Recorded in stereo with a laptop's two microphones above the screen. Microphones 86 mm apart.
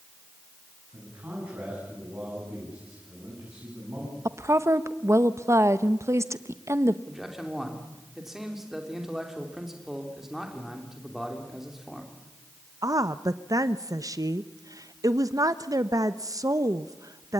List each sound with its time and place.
0.9 s a man speaking: 25° right (ahead or behind), 8.5 m
4.2 s a woman speaking: 35° right (ahead or behind), 0.9 m
7.1 s a man speaking: 5° right (ahead or behind), 3 m
12.8 s a woman speaking: 45° right (ahead or behind), 0.9 m